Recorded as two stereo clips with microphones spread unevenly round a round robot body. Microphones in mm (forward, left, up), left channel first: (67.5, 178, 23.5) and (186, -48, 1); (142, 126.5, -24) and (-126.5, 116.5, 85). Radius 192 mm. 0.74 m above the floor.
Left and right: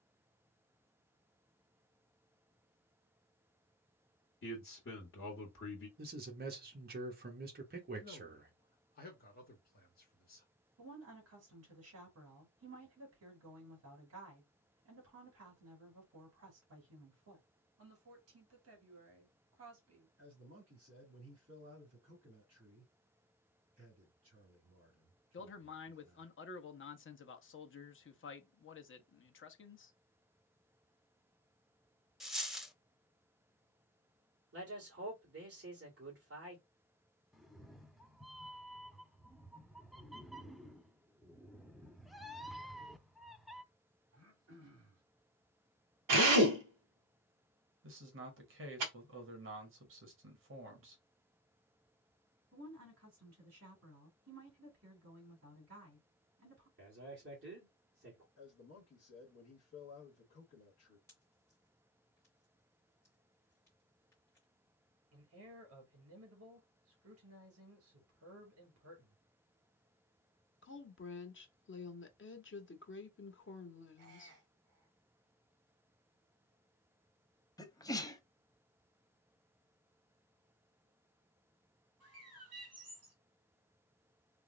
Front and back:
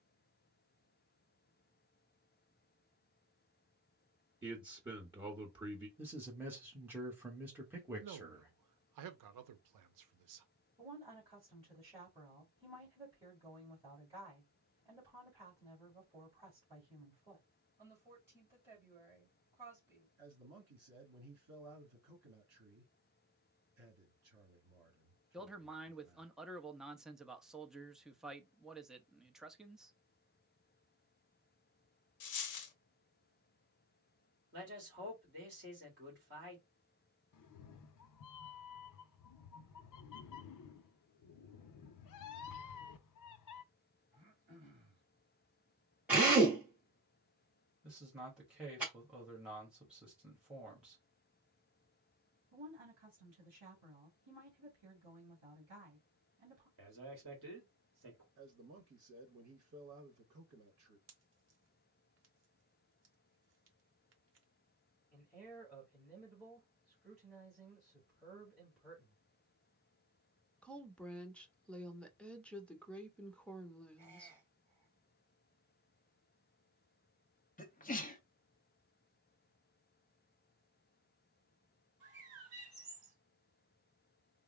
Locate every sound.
4.4 s a man speaking: 90° left, 1.3 m
6.0 s a man speaking: 70° right, 0.9 m
8.0 s a man speaking: 175° left, 0.8 m
10.8 s a woman speaking: 85° right, 1.9 m
17.8 s a woman speaking: 85° right, 2.0 m
20.2 s a man speaking: 125° right, 2 m
25.3 s a man speaking: 80° left, 0.8 m
32.2 s a dropped coin: 25° left, 0.8 m
34.5 s a man speaking: 110° right, 1.7 m
37.3 s a cat meowing: 30° left, 0.5 m
44.1 s throat clearing: 110° right, 1.9 m
46.1 s a drill: 95° right, 1.0 m
47.8 s a man speaking: 75° right, 1.3 m
52.5 s a woman speaking: 125° right, 2 m
56.8 s a man speaking: 115° right, 1.5 m
58.4 s a man speaking: 135° left, 1.2 m
61.1 s a pop: 165° right, 0.6 m
65.1 s a man speaking: 75° right, 2 m
70.6 s a woman speaking: 75° left, 1.1 m
74.0 s a squeak: 105° right, 1.0 m
77.6 s a sneeze: 40° left, 1.1 m
82.0 s a bird: 125° right, 2 m